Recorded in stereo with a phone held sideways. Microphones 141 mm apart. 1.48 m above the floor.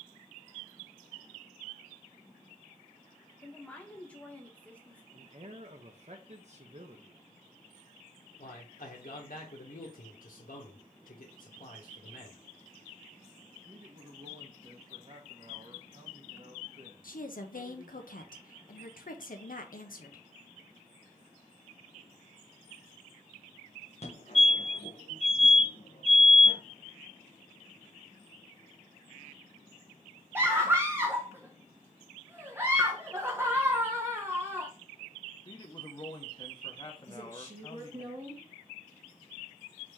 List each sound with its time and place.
3.4 s a woman speaking: 10° left (ahead or behind), 1.1 m
5.1 s a man speaking: 50° right (ahead or behind), 0.7 m
8.4 s a man speaking: 80° left, 1.8 m
13.7 s a man speaking: 50° right (ahead or behind), 0.9 m
17.0 s a woman speaking: 75° left (ahead or behind), 0.9 m
24.0 s a fire alarm: 50° left (ahead or behind), 1.2 m
30.4 s a scream: 15° right (ahead or behind), 0.6 m
35.5 s a man speaking: 30° left (ahead or behind), 1.1 m
37.1 s a woman speaking: 60° right (ahead or behind), 1.9 m